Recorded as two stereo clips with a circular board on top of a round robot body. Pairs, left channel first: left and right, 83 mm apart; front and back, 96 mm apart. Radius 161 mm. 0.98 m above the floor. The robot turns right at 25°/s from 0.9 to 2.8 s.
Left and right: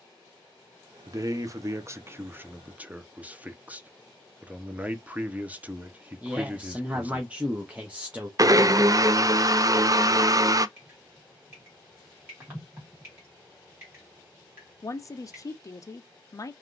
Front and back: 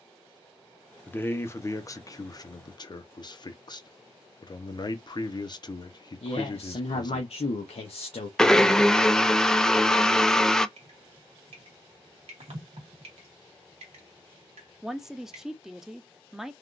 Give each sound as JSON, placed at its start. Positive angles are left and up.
{"t": 1.1, "sound": "a man speaking", "azimuth_deg": -65, "distance_m": 0.8}
{"t": 6.2, "sound": "a woman speaking", "azimuth_deg": -15, "distance_m": 0.7}
{"t": 8.4, "sound": "a blender", "azimuth_deg": -85, "distance_m": 0.5}
{"t": 10.8, "sound": "dripping", "azimuth_deg": -155, "distance_m": 0.8}
{"t": 14.8, "sound": "a woman speaking", "azimuth_deg": 95, "distance_m": 0.8}